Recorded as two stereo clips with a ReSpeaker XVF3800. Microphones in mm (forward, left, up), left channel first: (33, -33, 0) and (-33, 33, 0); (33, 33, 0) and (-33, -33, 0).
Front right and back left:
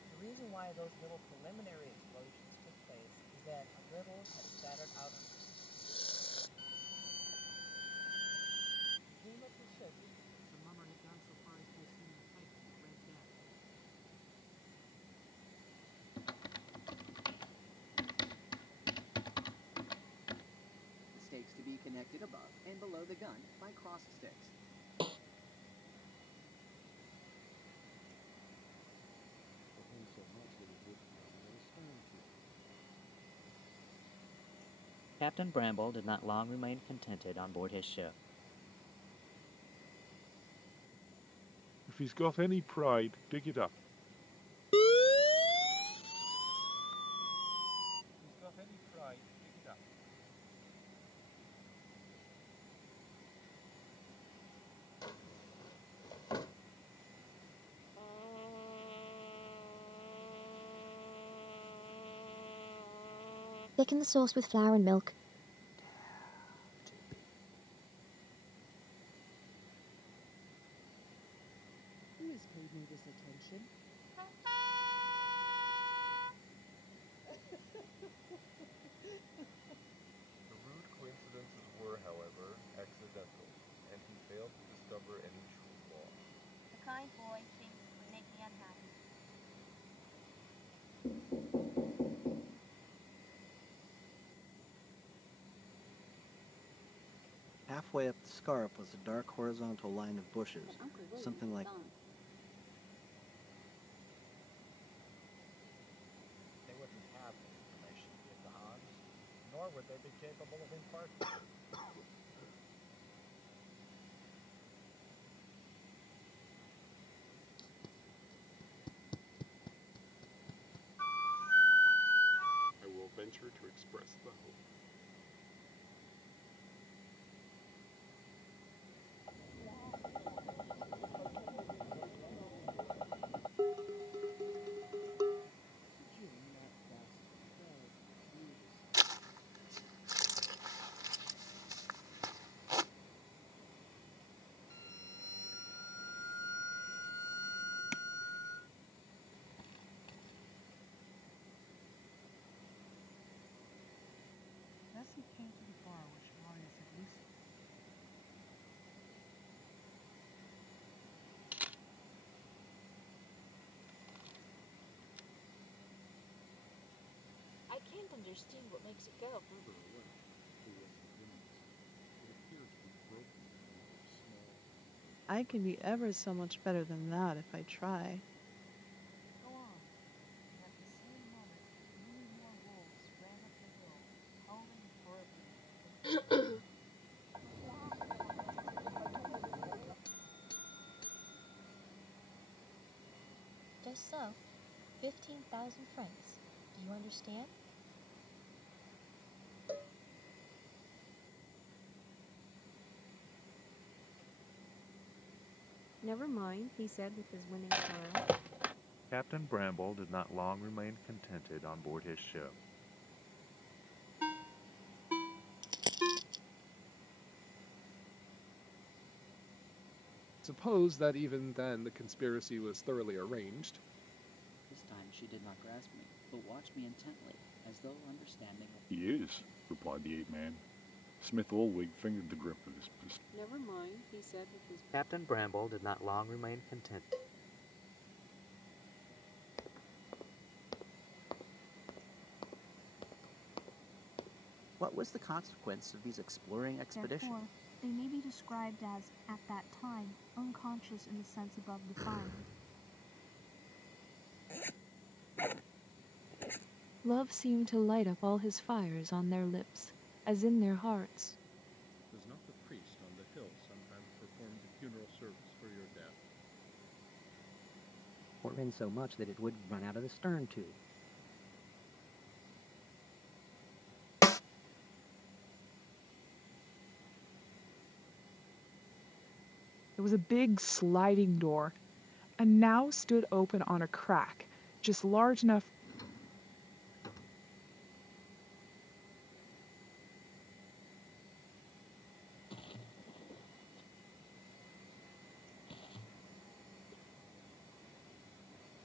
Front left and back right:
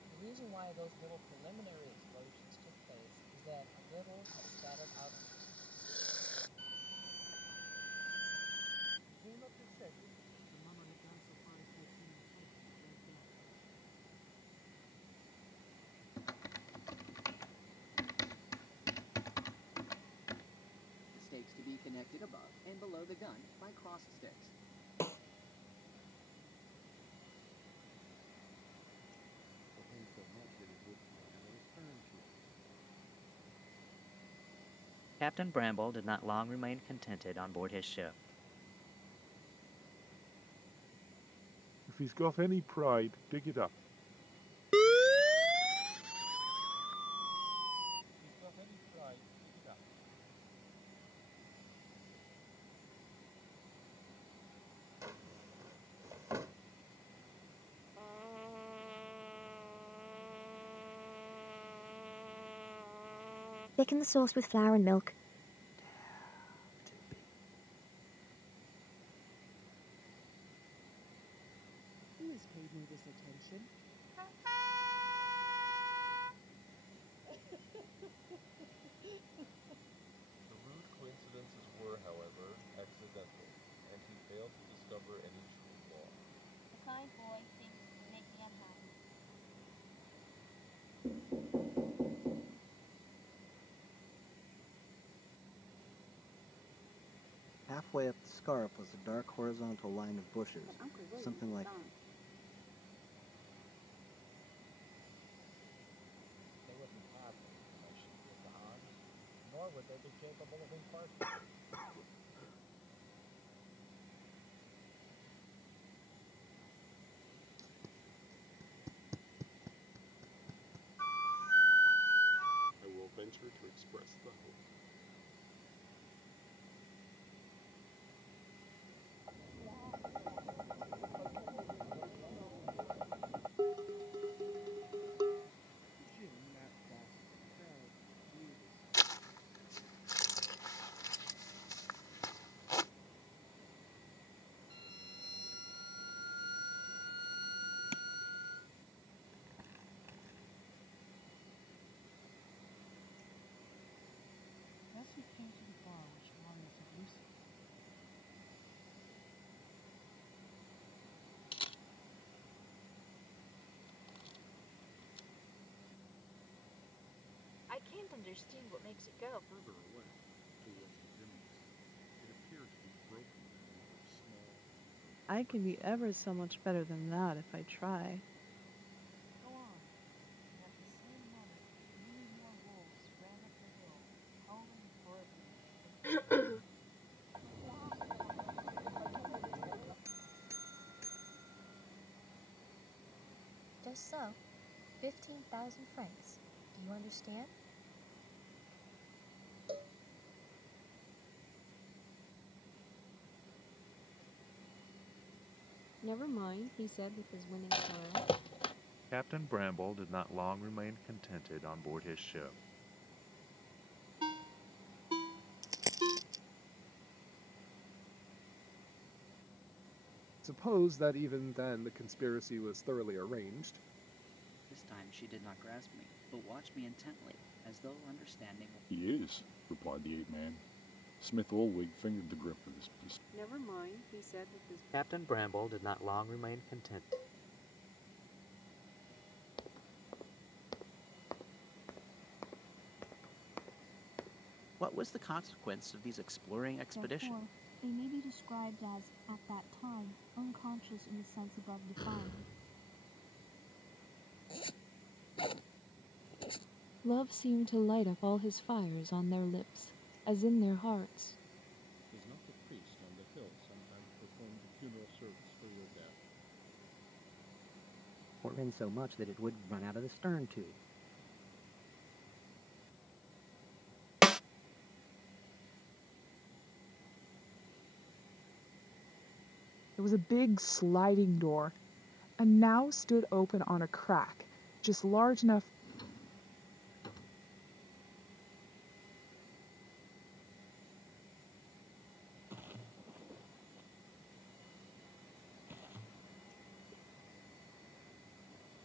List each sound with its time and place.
0.1 s a woman speaking: 115° right
4.2 s frying: 30° right
6.6 s a violin: 115° left
9.1 s a woman speaking: 75° right
10.4 s a man speaking: 45° left
16.2 s typing on a keyboard: 5° right
21.1 s a man speaking: 85° left
25.0 s a snare drum: 105° left
29.8 s a man speaking: 65° right
35.2 s a man speaking: 45° right
41.9 s a man speaking: 120° right
44.7 s a siren: 55° right; by 48.0 s 60° right
48.1 s a man speaking: 140° right
55.0 s a drawer: 85° right
58.0 s a trumpet: 55° right
63.8 s a woman speaking: 105° left
65.8 s whispering: 5° right
72.2 s a woman speaking: 90° right
74.2 s a trumpet: 170° left
77.2 s a giggle: 100° right
80.5 s a man speaking: 165° right
86.7 s a woman speaking: 55° left
91.0 s knocking: 75° right
97.7 s a man speaking: 45° left
100.7 s a woman speaking: 170° left
106.7 s a man speaking: 140° right
111.2 s a cough: 20° right
117.6 s tape being pulled: 80° right
121.0 s a flute: 5° left
122.8 s a man speaking: 150° right
129.3 s tapping: 80° right
133.6 s dishes clattering: 175° right
136.0 s a man speaking: 30° right
138.9 s a zipper: 90° left
144.7 s a violin: 105° right
147.9 s tapping: 140° right
149.3 s crumpling: 75° right
154.9 s a woman speaking: 20° left
161.5 s a camera shutter: 65° left
167.7 s a woman speaking: 35° right
169.5 s a man speaking: 50° right
175.3 s a woman speaking: 165° right
179.4 s a woman speaking: 95° right
186.0 s throat clearing: 20° right
187.3 s tapping: straight behind
190.1 s a buzzer: 75° right
193.8 s a woman speaking: 170° left
199.7 s a cowbell: 150° right
206.0 s a woman speaking: 20° left
207.7 s a rattle: 60° left
209.1 s a man speaking: 70° right
214.2 s a ringtone: 155° right
215.6 s a dropped coin: 175° left
220.4 s a man speaking: 145° right
224.7 s a man speaking: 45° right
228.9 s a man speaking: 65° left
233.3 s a woman speaking: 20° right
234.9 s a man speaking: 5° left
237.1 s a cowbell: 50° left
239.6 s footsteps: 15° left; by 244.4 s 35° right
244.8 s a man speaking: 130° left
246.9 s a woman speaking: 135° right
252.0 s an explosion: 80° left
254.5 s a zipper: 25° left
257.0 s a woman speaking: 55° left
262.1 s a man speaking: 140° right
268.4 s a man speaking: 100° right
274.2 s a snare drum: 55° right
280.0 s a woman speaking: 40° left
285.8 s a drawer: 5° left
292.5 s a splash: 70° right